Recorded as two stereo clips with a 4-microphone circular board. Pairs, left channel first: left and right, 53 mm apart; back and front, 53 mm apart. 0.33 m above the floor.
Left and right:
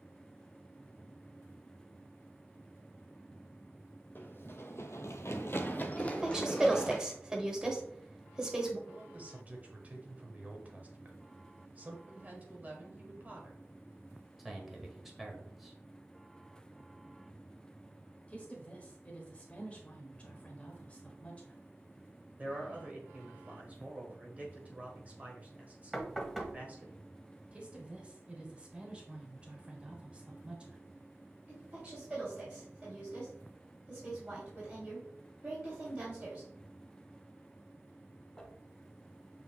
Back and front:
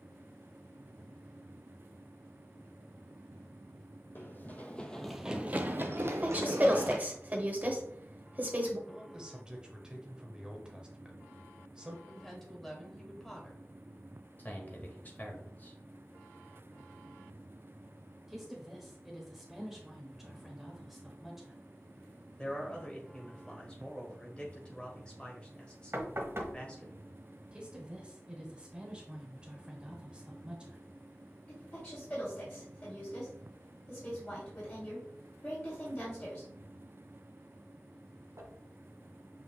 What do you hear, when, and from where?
4.2 s running footsteps: 135° left, 0.9 m; by 7.0 s 10° left, 1.3 m
6.0 s a woman speaking: 25° right, 1.0 m
8.9 s a man speaking: 65° right, 1.0 m
12.1 s a woman speaking: 105° right, 1.2 m
14.4 s a man speaking: 175° right, 1.1 m
18.3 s a woman speaking: 85° left, 1.0 m
22.4 s a man speaking: 130° right, 1.4 m
25.9 s knocking: 5° left, 1.1 m
27.5 s a woman speaking: 50° right, 1.1 m
31.5 s a woman speaking: 150° right, 2.5 m
38.4 s crumpling: 10° left, 1.1 m